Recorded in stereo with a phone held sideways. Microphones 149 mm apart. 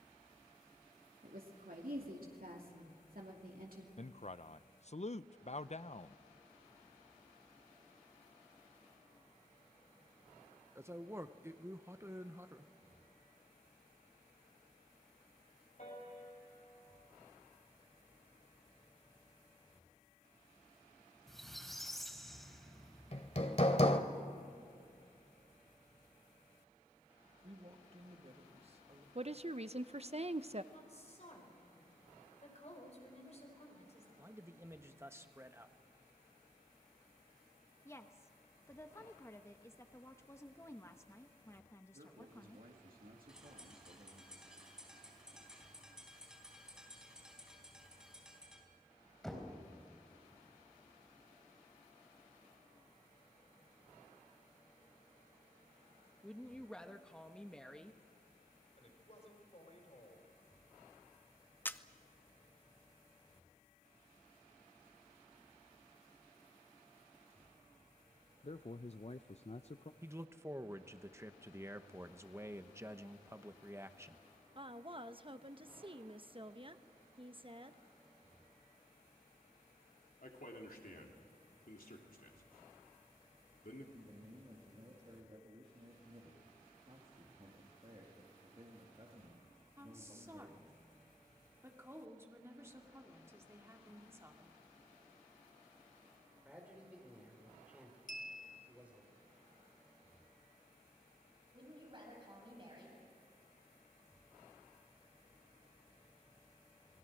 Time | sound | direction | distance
1.2 | a woman speaking | 75° right (ahead or behind) | 2.5 m
4.0 | a man speaking | 50° left (ahead or behind) | 0.5 m
10.8 | a man speaking | 15° right (ahead or behind) | 0.8 m
15.8 | a piano | 55° left (ahead or behind) | 7 m
21.3 | a squeak | centre (ahead or behind) | 2.5 m
23.1 | hammering | 45° left (ahead or behind) | 1.4 m
27.4 | a woman speaking | 40° right (ahead or behind) | 2.0 m
29.1 | a woman speaking | 45° right (ahead or behind) | 0.7 m
30.7 | a woman speaking | 45° left (ahead or behind) | 4.5 m
34.2 | a man speaking | 15° right (ahead or behind) | 1.2 m
37.9 | a woman speaking | 20° left (ahead or behind) | 0.9 m
41.9 | a man speaking | 75° right (ahead or behind) | 2.5 m
43.3 | a bird | 5° right (ahead or behind) | 4 m
49.2 | knocking | centre (ahead or behind) | 4 m
56.2 | a woman speaking | 5° left (ahead or behind) | 1.0 m
58.8 | a man speaking | 50° left (ahead or behind) | 4.5 m
61.6 | a camera shutter | 15° left (ahead or behind) | 0.6 m
68.4 | a man speaking | 45° left (ahead or behind) | 0.5 m
70.0 | a man speaking | 15° right (ahead or behind) | 1.0 m
74.5 | a woman speaking | 35° right (ahead or behind) | 1.0 m
80.2 | a man speaking | 70° left (ahead or behind) | 3 m
83.9 | a man speaking | 35° right (ahead or behind) | 2.5 m
89.8 | a woman speaking | 20° right (ahead or behind) | 2 m
96.5 | a man speaking | 10° right (ahead or behind) | 4.5 m
98.1 | a clink | 55° left (ahead or behind) | 1.9 m
101.5 | a woman speaking | 35° right (ahead or behind) | 8 m